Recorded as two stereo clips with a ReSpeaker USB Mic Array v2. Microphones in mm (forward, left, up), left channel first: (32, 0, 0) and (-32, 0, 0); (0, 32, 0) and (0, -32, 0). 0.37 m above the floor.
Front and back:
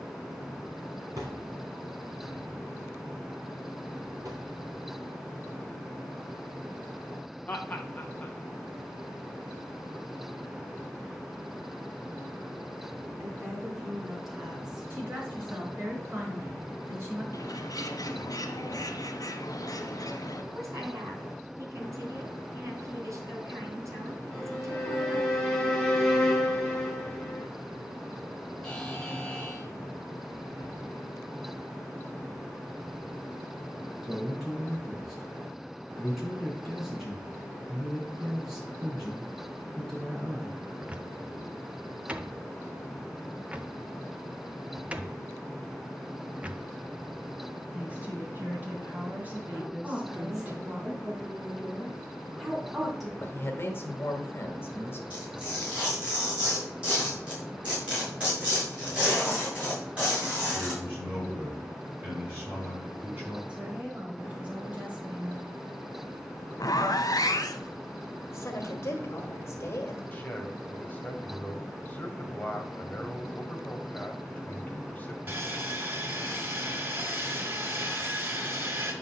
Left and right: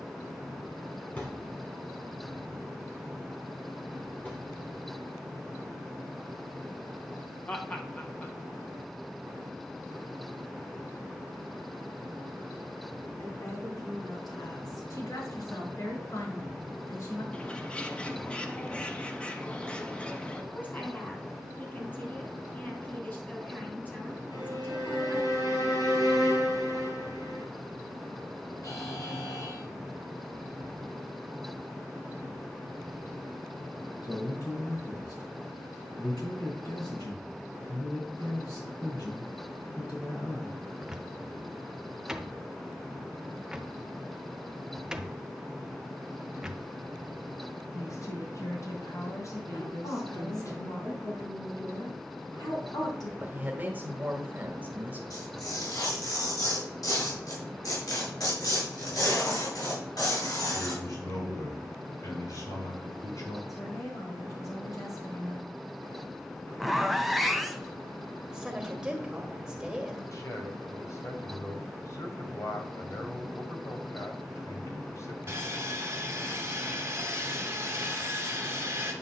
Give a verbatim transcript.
She dressed herself very finely, did she not? Of course I have, he continued in a peevish but kind tone as he took her走中Enjoyed passaging and made friends punching into my eye. Thanks to the curative powers of Vegas. Oh, said Robert, opening the window. How odd! But he had made some warm friends in this It was Nova, and inside the child. Senator Dindal stayed. She had a respect window, served with glass, a narrow, overfilled hat, and two recipients.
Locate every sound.
1.2 s a thud: 155° left, 2 m
7.5 s laughter: 40° left, 1.0 m
13.2 s a woman speaking: 100° left, 3 m
14.9 s a woman speaking: 125° left, 4.5 m
17.3 s a bird: 15° left, 0.9 m
20.5 s a woman speaking: 150° left, 3 m
24.3 s a violin: 90° left, 3 m
28.6 s a buzzer: 80° left, 2.5 m
34.0 s a man speaking: 95° left, 5.5 m
40.8 s a cupboard door: 150° right, 0.6 m
47.7 s a woman speaking: 120° left, 3 m
49.5 s a woman speaking: 95° left, 4 m
53.2 s a man speaking: 35° right, 1.6 m
55.1 s tearing paper: 110° left, 5.5 m
60.5 s a man speaking: 120° left, 6 m
63.5 s a woman speaking: 120° left, 1.9 m
66.6 s a zipper: straight ahead, 0.8 m
68.3 s a woman speaking: 15° right, 2 m
70.1 s a man speaking: 65° left, 2.0 m
75.3 s sawing: 130° right, 1.9 m